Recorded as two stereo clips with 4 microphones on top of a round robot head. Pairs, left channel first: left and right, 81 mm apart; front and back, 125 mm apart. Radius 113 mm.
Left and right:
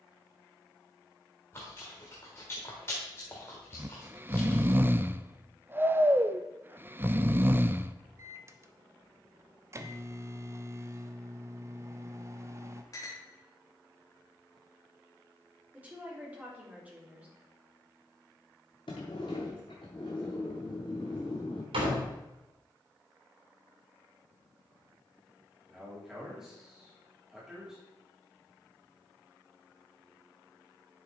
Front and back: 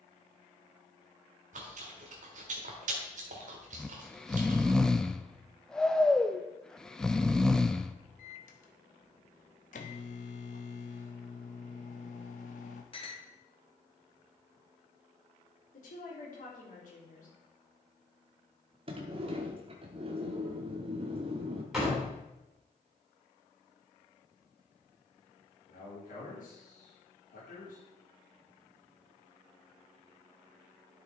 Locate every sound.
1.5 s chewing: 160° left, 1.4 m
3.7 s snoring: 80° right, 0.6 m
8.2 s a microwave: 40° right, 0.6 m
12.9 s a clink: 45° left, 1.9 m
15.7 s a woman speaking: 20° right, 3.5 m
18.9 s a sliding door: 145° left, 0.9 m
21.7 s a door slam: 95° right, 3 m
25.7 s a man speaking: 5° right, 3.5 m